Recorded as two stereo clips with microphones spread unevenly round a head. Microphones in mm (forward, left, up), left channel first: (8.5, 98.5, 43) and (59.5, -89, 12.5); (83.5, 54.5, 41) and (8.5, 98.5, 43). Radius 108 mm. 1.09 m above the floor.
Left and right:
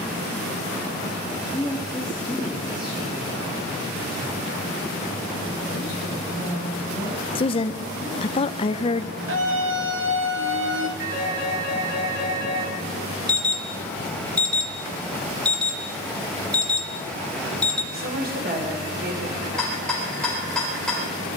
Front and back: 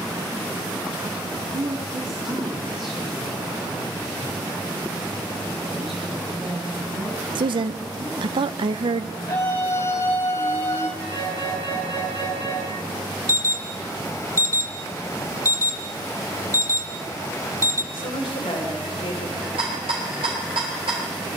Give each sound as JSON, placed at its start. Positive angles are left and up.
{"t": 1.5, "sound": "a woman speaking", "azimuth_deg": -170, "distance_m": 1.7}
{"t": 7.3, "sound": "a woman speaking", "azimuth_deg": 170, "distance_m": 0.5}
{"t": 9.3, "sound": "a scream", "azimuth_deg": -90, "distance_m": 2.5}
{"t": 11.0, "sound": "a phone ringing", "azimuth_deg": -60, "distance_m": 9.5}
{"t": 13.3, "sound": "an alarm", "azimuth_deg": 20, "distance_m": 1.9}
{"t": 17.9, "sound": "a woman speaking", "azimuth_deg": -40, "distance_m": 4.0}
{"t": 19.4, "sound": "a rattle", "azimuth_deg": -170, "distance_m": 3.5}